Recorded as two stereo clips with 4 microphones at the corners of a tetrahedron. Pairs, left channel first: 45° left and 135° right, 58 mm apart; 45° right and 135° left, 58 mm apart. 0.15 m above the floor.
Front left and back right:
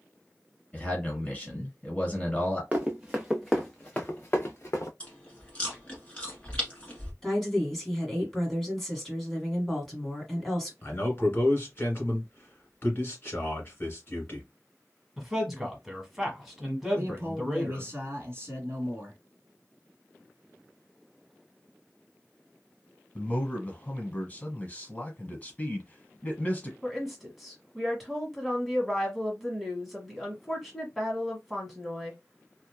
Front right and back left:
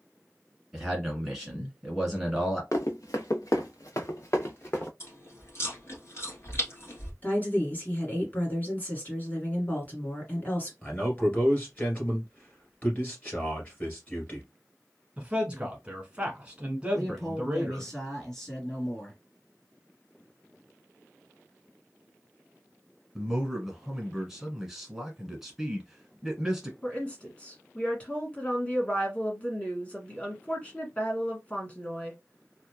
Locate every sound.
0.7 s a man speaking: 60° left, 1.7 m
2.7 s running footsteps: 65° right, 1.0 m; by 4.9 s 5° left, 1.1 m
5.0 s chewing: 20° right, 1.4 m
7.2 s a woman speaking: 35° right, 1.5 m
10.8 s a man speaking: 5° left, 1.8 m
15.2 s a man speaking: 150° left, 1.0 m
16.9 s a man speaking: 120° right, 2 m
23.1 s a man speaking: 60° left, 1.2 m
26.8 s a woman speaking: 45° right, 1.2 m